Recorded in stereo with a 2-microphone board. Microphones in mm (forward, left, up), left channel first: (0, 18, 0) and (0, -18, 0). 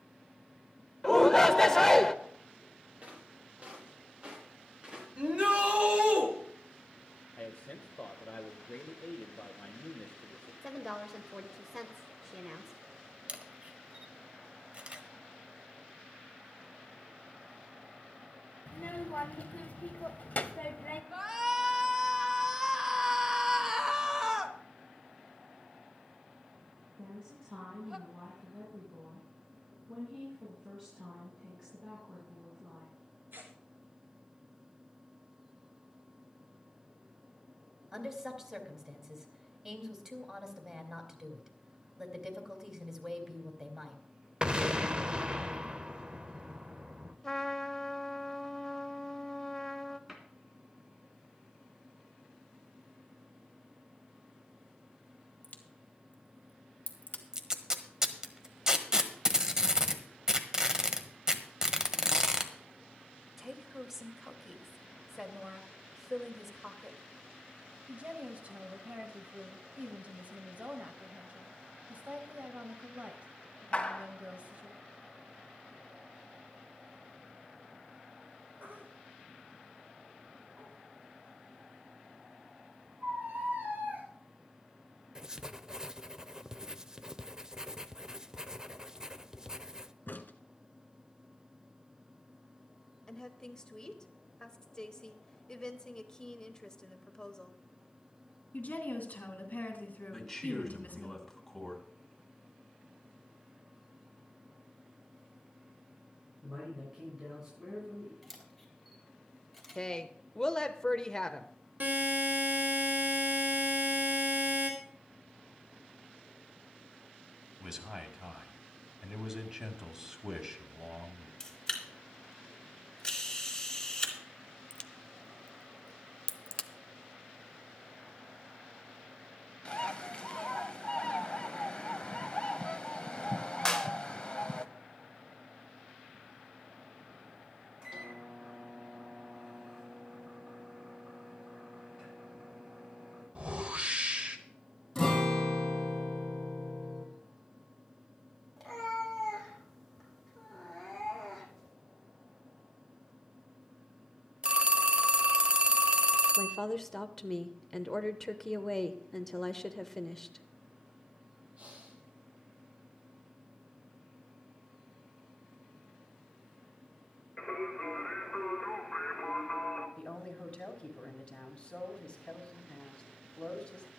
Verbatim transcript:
Un, dos, tres, a él. No! I have since thought that I was greatly aided by my newness to this. Seven dollars and forty-two cents, she announced. No one he could he got so blank. There is a time in the life of every boy when he, for the first time, takes the backward view of life. Under such circumstances, Ames was too honest a man not to do it, let the difficulties in his way be what they might. Take her some cookies, said Nora, filling his pocket. The generous tone apparently flew, even to Miss Henry's own apprehension, a slightly ironical light upon the young girl's situation. And have things to eat? Asked Stacy, evincing a keen interest in the proposal. Eugenio's tone apparently threw I cheered him when he left the court. The money that came down squarely. Hey, we'll let Ferdy have him. It was high tide, and there was a gentle swish of long. My father stopped me and ordered Turkey away until I should have finished. The only hotel keeper in the town sold his kettles and pans, closed his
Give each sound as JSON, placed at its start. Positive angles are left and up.
{"t": 1.0, "sound": "a shout", "side_deg": 15, "distance_m": 0.9}
{"t": 3.0, "sound": "footsteps", "side_deg": -40, "distance_m": 5.5}
{"t": 5.2, "sound": "a shout", "side_deg": -35, "distance_m": 3.0}
{"t": 7.4, "sound": "a man speaking", "side_deg": 35, "distance_m": 1.1}
{"t": 10.6, "sound": "a woman speaking", "side_deg": -10, "distance_m": 1.0}
{"t": 13.3, "sound": "a camera shutter", "side_deg": -35, "distance_m": 1.4}
{"t": 18.7, "sound": "a child speaking", "side_deg": 45, "distance_m": 1.0}
{"t": 21.1, "sound": "a shout", "side_deg": -15, "distance_m": 1.4}
{"t": 27.0, "sound": "a woman speaking", "side_deg": -20, "distance_m": 7.0}
{"t": 33.3, "sound": "tearing paper", "side_deg": -70, "distance_m": 4.0}
{"t": 37.9, "sound": "a woman speaking", "side_deg": -15, "distance_m": 2.5}
{"t": 44.4, "sound": "an explosion", "side_deg": -30, "distance_m": 0.9}
{"t": 47.2, "sound": "a trumpet", "side_deg": 15, "distance_m": 0.7}
{"t": 50.1, "sound": "a cupboard door", "side_deg": -5, "distance_m": 2.5}
{"t": 55.4, "sound": "a crack", "side_deg": 55, "distance_m": 2.0}
{"t": 57.3, "sound": "tape being pulled", "side_deg": -20, "distance_m": 1.3}
{"t": 63.4, "sound": "a woman speaking", "side_deg": -5, "distance_m": 1.6}
{"t": 67.9, "sound": "a woman speaking", "side_deg": -45, "distance_m": 1.4}
{"t": 73.7, "sound": "a clap", "side_deg": 35, "distance_m": 1.9}
{"t": 78.6, "sound": "a baby crying", "side_deg": -55, "distance_m": 8.0}
{"t": 85.2, "sound": "writing", "side_deg": -20, "distance_m": 0.6}
{"t": 90.1, "sound": "a crack", "side_deg": 60, "distance_m": 1.0}
{"t": 93.1, "sound": "a woman speaking", "side_deg": 20, "distance_m": 1.3}
{"t": 98.5, "sound": "a woman speaking", "side_deg": 55, "distance_m": 3.5}
{"t": 100.1, "sound": "a man speaking", "side_deg": 0, "distance_m": 3.0}
{"t": 106.4, "sound": "a man speaking", "side_deg": -10, "distance_m": 8.0}
{"t": 108.2, "sound": "a camera shutter", "side_deg": -5, "distance_m": 3.5}
{"t": 109.8, "sound": "a woman speaking", "side_deg": 20, "distance_m": 0.9}
{"t": 111.8, "sound": "a buzzer", "side_deg": -55, "distance_m": 3.5}
{"t": 117.6, "sound": "a man speaking", "side_deg": -15, "distance_m": 2.5}
{"t": 121.4, "sound": "a camera shutter", "side_deg": 15, "distance_m": 3.0}
{"t": 124.7, "sound": "a crack", "side_deg": 30, "distance_m": 0.7}
{"t": 129.7, "sound": "a bird", "side_deg": 30, "distance_m": 0.8}
{"t": 133.7, "sound": "a clap", "side_deg": 15, "distance_m": 1.0}
{"t": 137.8, "sound": "a microwave", "side_deg": -25, "distance_m": 7.5}
{"t": 143.3, "sound": "a whoosh", "side_deg": -35, "distance_m": 1.2}
{"t": 144.9, "sound": "a guitar", "side_deg": 15, "distance_m": 4.0}
{"t": 148.6, "sound": "a cat meowing", "side_deg": 0, "distance_m": 5.5}
{"t": 154.4, "sound": "a phone ringing", "side_deg": -30, "distance_m": 0.8}
{"t": 156.4, "sound": "a woman speaking", "side_deg": 10, "distance_m": 0.8}
{"t": 161.6, "sound": "breathing", "side_deg": -40, "distance_m": 4.5}
{"t": 167.4, "sound": "singing", "side_deg": 15, "distance_m": 3.0}
{"t": 170.0, "sound": "a woman speaking", "side_deg": 30, "distance_m": 2.5}